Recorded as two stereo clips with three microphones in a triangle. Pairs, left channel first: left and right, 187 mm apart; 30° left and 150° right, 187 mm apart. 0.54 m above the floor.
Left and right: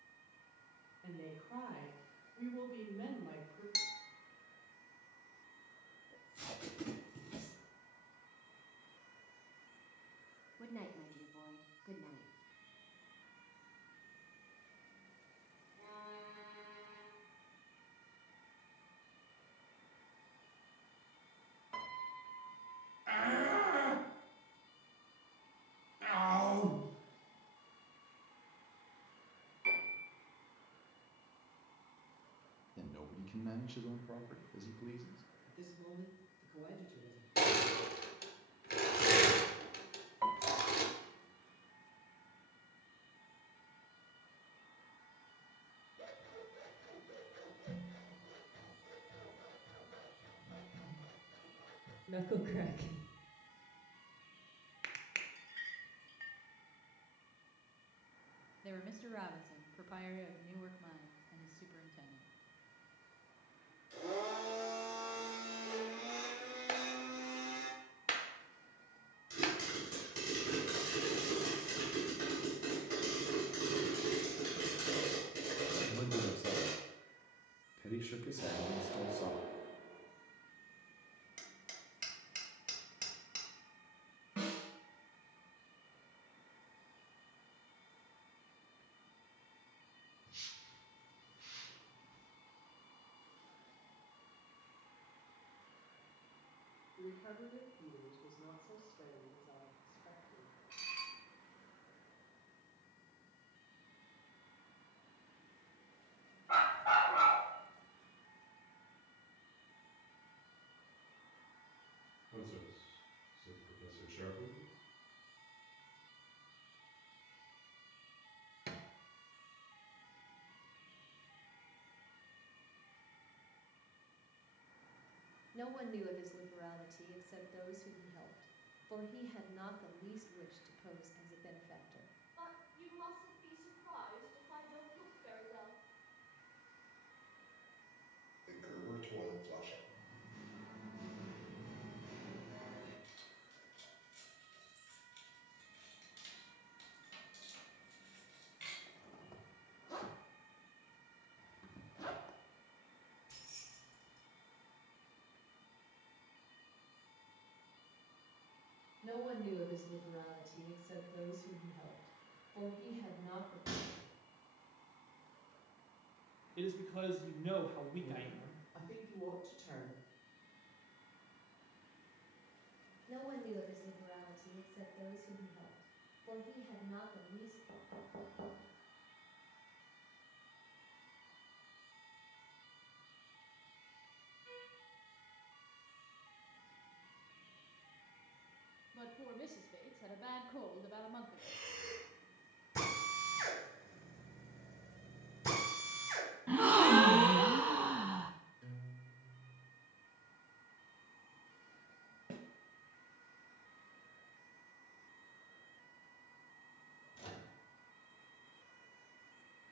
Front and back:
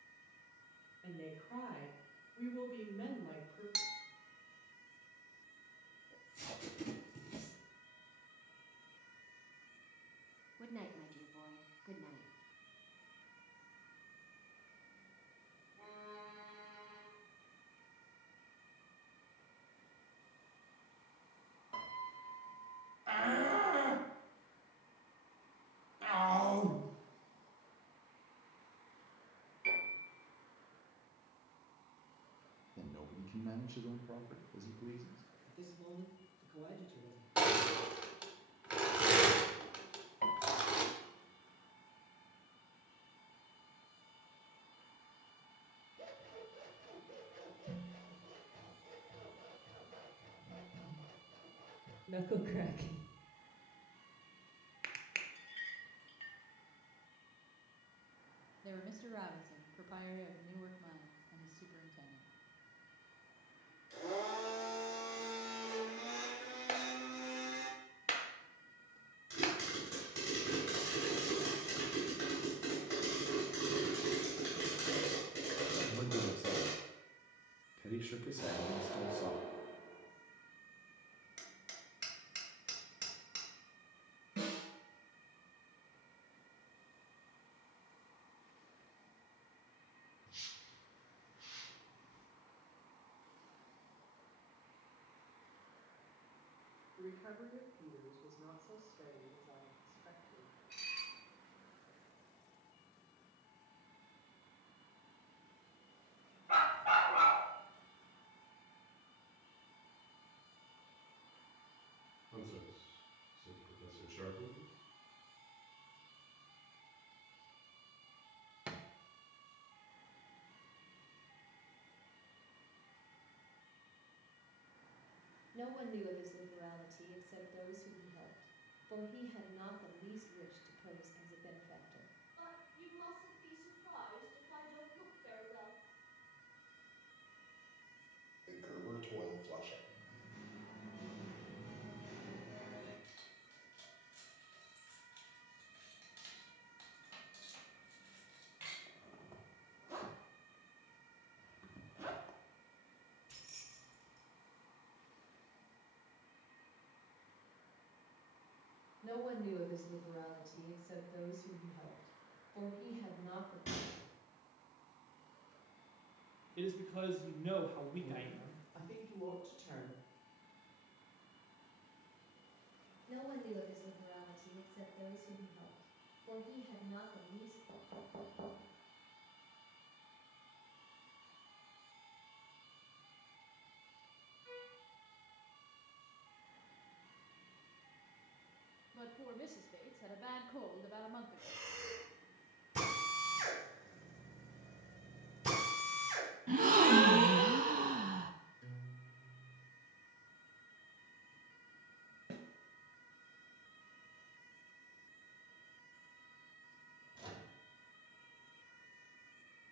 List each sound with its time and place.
1.0 s a woman speaking: 30° right, 2 m
3.8 s a bell: 125° left, 0.7 m
6.1 s tape being pulled: 5° right, 2 m
10.6 s a woman speaking: 145° left, 0.8 m
15.8 s a violin: 60° right, 2 m
21.7 s a piano: 10° left, 1.0 m
23.1 s a shout: 100° right, 1.4 m
29.6 s a piano: 15° right, 3.5 m
32.8 s a man speaking: straight behind, 0.8 m
35.5 s a man speaking: 100° right, 1.6 m
37.4 s crushing: 130° left, 1.0 m
40.2 s a piano: 15° right, 0.5 m
46.0 s scissors: 105° right, 0.9 m
52.1 s a crack: 115° right, 0.7 m
55.4 s a clink: 20° right, 0.9 m
58.6 s a woman speaking: 165° right, 0.7 m
63.9 s a blender: 45° right, 3.5 m
66.7 s a clap: 60° left, 0.7 m
69.3 s a pop: 45° right, 3.5 m
75.7 s a man speaking: 150° left, 0.8 m
78.4 s an explosion: 50° right, 1.6 m
81.4 s hammering: 135° right, 1.3 m
84.4 s a snare drum: 170° right, 2.5 m
90.3 s a whoosh: 40° right, 3.5 m
97.0 s a woman speaking: 140° left, 1.3 m
100.7 s dishes clattering: 10° left, 1.4 m
106.5 s a dog barking: 160° left, 2.5 m
112.3 s a man speaking: 70° right, 2.5 m
118.7 s a thud: 65° right, 0.7 m
125.5 s a woman speaking: 175° right, 1.1 m
132.4 s a woman speaking: 170° right, 2.5 m
138.5 s a toilet flushing: 90° right, 1.4 m
139.9 s singing: 25° right, 2.5 m
143.0 s keys jangling: 70° right, 2 m
148.9 s a zipper: 145° left, 1.0 m
153.3 s keys jangling: 160° left, 3 m
159.0 s a woman speaking: 35° right, 3 m
163.7 s a gunshot: 20° right, 1.3 m
166.6 s a man speaking: 120° right, 1.0 m
168.0 s a woman speaking: 165° left, 3 m
173.1 s a woman speaking: 165° right, 1.7 m
177.7 s knocking: 110° right, 1.1 m
184.4 s a trumpet: 40° right, 3 m
188.9 s a woman speaking: 70° left, 0.7 m
191.4 s breathing: 135° left, 1.2 m
192.8 s a drill: 165° left, 3 m
196.5 s a gasp: 170° right, 0.6 m
198.6 s a guitar: 5° right, 1.4 m
202.3 s a snare drum: 135° right, 0.7 m
207.2 s a microwave: 150° left, 1.1 m